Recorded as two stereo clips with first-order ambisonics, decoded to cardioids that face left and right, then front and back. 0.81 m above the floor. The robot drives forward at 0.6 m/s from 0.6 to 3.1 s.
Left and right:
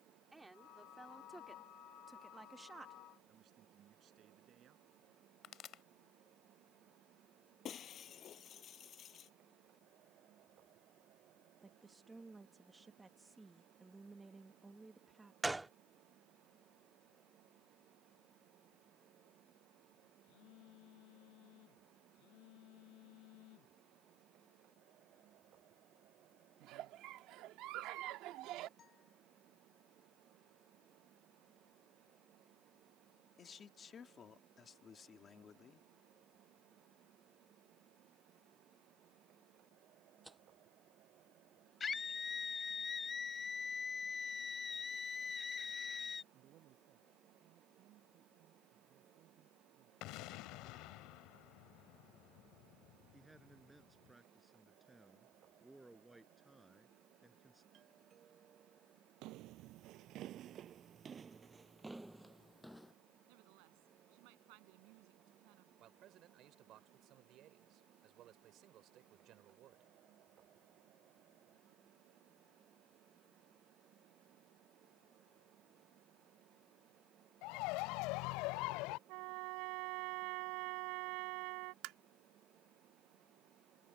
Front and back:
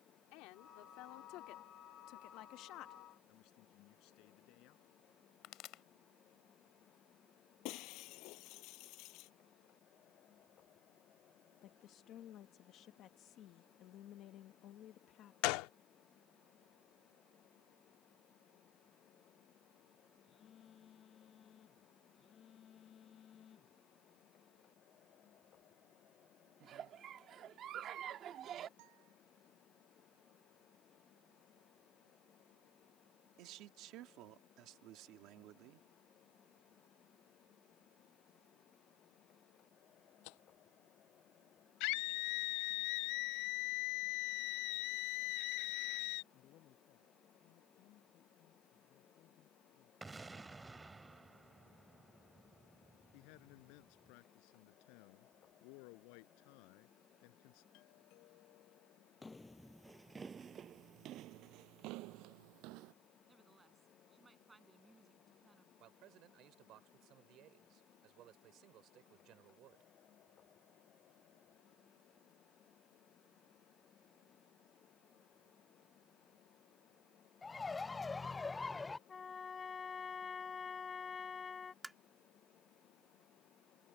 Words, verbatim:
And the fellow took it. Took it like a shot. I was thinking you'd stay the day out. Like the stern lights of a ship at sea, illuminating only the path. Is she cheerful? Asked Lucy languidly. He had an immense practice in the town, wore a white tie, and cons- While president, I used to box with some of the aides, as well as play single stick with General Wood.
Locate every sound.
0.3 s a woman speaking: 5° right; by 3.0 s 15° right
3.3 s a man speaking: 35° right
5.4 s a pop: 40° left
7.7 s breaking glass: 30° left
11.6 s a woman speaking: 15° right
15.4 s a gunshot: 5° right
20.2 s a phone buzzing: 60° left
26.6 s a giggle: 125° right
28.8 s a guitar: 155° left
33.4 s a man speaking: 150° left
40.2 s tearing paper: 5° right
41.8 s a scream: 20° left
46.3 s a man speaking: 45° right
50.0 s an explosion: 100° left
53.1 s a man speaking: 5° right
57.7 s a doorbell: 25° right
59.2 s footsteps: 75° right; by 62.9 s 175° left
63.3 s a woman speaking: 100° right
65.8 s a man speaking: 135° right
77.4 s a siren: 75° left
79.1 s a trumpet: 70° right
81.8 s tapping: 90° right